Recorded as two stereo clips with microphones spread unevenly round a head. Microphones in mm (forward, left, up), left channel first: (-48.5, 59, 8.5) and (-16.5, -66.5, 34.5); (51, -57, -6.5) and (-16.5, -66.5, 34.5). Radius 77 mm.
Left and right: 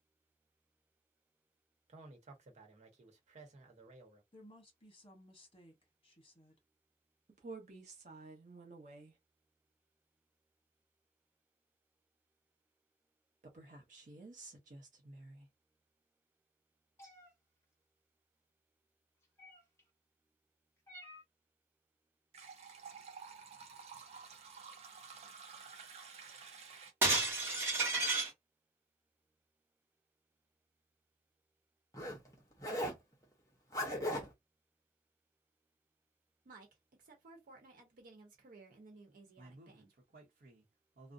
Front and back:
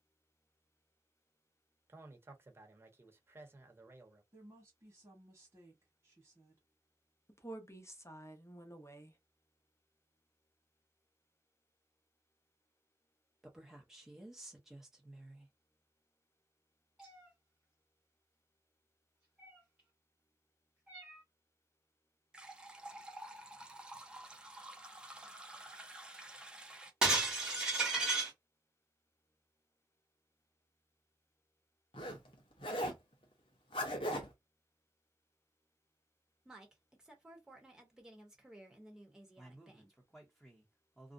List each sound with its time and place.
1.9 s a man speaking: 105° right, 1.0 m
4.3 s a woman speaking: 110° left, 0.8 m
7.3 s a woman speaking: 30° right, 0.8 m
13.4 s a woman speaking: 65° right, 0.7 m
17.0 s a cat meowing: 175° left, 1.3 m
22.3 s a running tap: 105° right, 0.7 m
27.0 s breaking glass: 135° right, 1.1 m
31.9 s a zipper: 30° left, 0.6 m
36.5 s a woman speaking: 80° right, 0.9 m
39.4 s a man speaking: 70° right, 0.8 m